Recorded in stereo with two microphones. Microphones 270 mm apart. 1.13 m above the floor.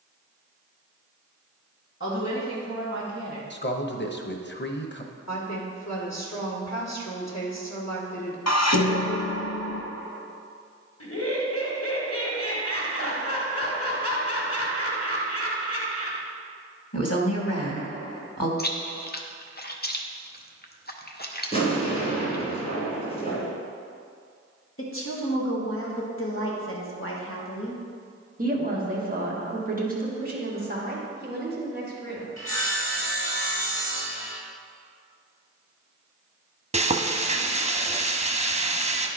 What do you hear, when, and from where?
2.0 s a woman speaking: 45° left (ahead or behind), 2 m
3.5 s a man speaking: 40° left (ahead or behind), 0.9 m
5.3 s a woman speaking: 75° left (ahead or behind), 1.7 m
8.5 s dishes clattering: 70° left (ahead or behind), 0.8 m
11.0 s laughter: 55° left (ahead or behind), 1.6 m
16.9 s a woman speaking: 65° left (ahead or behind), 1.8 m
18.6 s chewing: 35° left (ahead or behind), 0.7 m
21.5 s an explosion: 20° left (ahead or behind), 2.5 m
24.8 s a woman speaking: 50° left (ahead or behind), 1.4 m
28.4 s a woman speaking: 30° right (ahead or behind), 1.6 m
30.2 s a woman speaking: 35° right (ahead or behind), 2 m
32.4 s sawing: 75° left (ahead or behind), 2 m
36.7 s frying: 25° right (ahead or behind), 0.7 m